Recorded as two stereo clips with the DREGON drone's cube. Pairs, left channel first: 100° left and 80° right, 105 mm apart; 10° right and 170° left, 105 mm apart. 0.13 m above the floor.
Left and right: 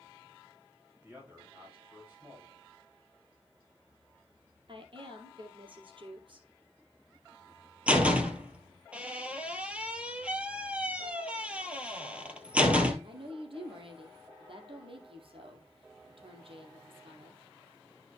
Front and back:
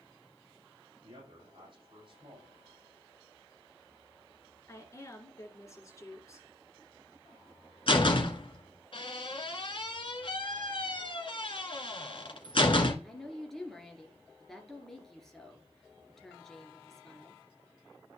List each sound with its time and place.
1.0 s a man speaking: 155° right, 6.5 m
4.7 s a woman speaking: 65° right, 2.5 m
7.9 s a door slam: 5° right, 1.5 m
13.0 s a woman speaking: 95° right, 2.5 m